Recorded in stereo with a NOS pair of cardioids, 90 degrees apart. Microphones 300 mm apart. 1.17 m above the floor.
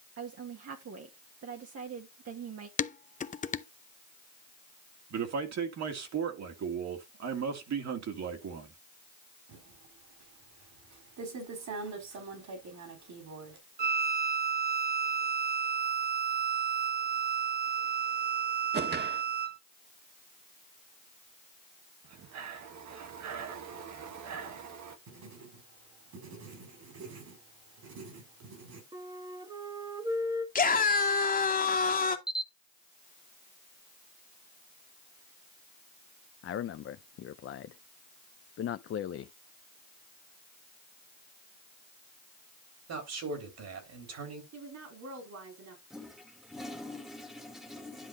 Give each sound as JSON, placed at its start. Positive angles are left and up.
{"t": 0.2, "sound": "a woman speaking", "azimuth_deg": -55, "distance_m": 1.5}
{"t": 2.8, "sound": "dishes clattering", "azimuth_deg": 25, "distance_m": 0.6}
{"t": 5.1, "sound": "a man speaking", "azimuth_deg": -65, "distance_m": 2.0}
{"t": 9.5, "sound": "typing on a keyboard", "azimuth_deg": -70, "distance_m": 3.5}
{"t": 13.8, "sound": "a violin", "azimuth_deg": -30, "distance_m": 1.5}
{"t": 18.7, "sound": "a whoosh", "azimuth_deg": -35, "distance_m": 1.5}
{"t": 22.0, "sound": "breathing", "azimuth_deg": -65, "distance_m": 1.5}
{"t": 25.1, "sound": "writing", "azimuth_deg": -65, "distance_m": 3.5}
{"t": 28.9, "sound": "a flute", "azimuth_deg": -15, "distance_m": 1.4}
{"t": 30.6, "sound": "a scream", "azimuth_deg": 30, "distance_m": 2.5}
{"t": 32.3, "sound": "a camera shutter", "azimuth_deg": 0, "distance_m": 1.2}
{"t": 36.4, "sound": "a man speaking", "azimuth_deg": 50, "distance_m": 0.6}
{"t": 42.9, "sound": "a man speaking", "azimuth_deg": -70, "distance_m": 3.5}
{"t": 44.5, "sound": "a woman speaking", "azimuth_deg": -65, "distance_m": 3.5}
{"t": 45.9, "sound": "a toilet flushing", "azimuth_deg": 0, "distance_m": 1.8}